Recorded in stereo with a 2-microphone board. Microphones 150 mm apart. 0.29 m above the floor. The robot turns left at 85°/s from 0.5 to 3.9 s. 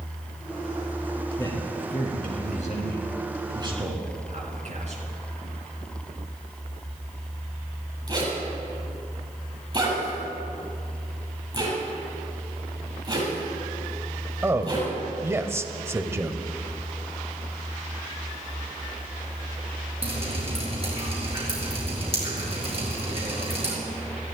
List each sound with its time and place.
1.4 s a man speaking: 160° left, 4 m; by 5.1 s 55° right, 4 m
8.1 s a zipper: 35° right (ahead or behind), 7.5 m
14.4 s a man speaking: 15° right (ahead or behind), 1.0 m
20.0 s dripping: 40° right (ahead or behind), 6.5 m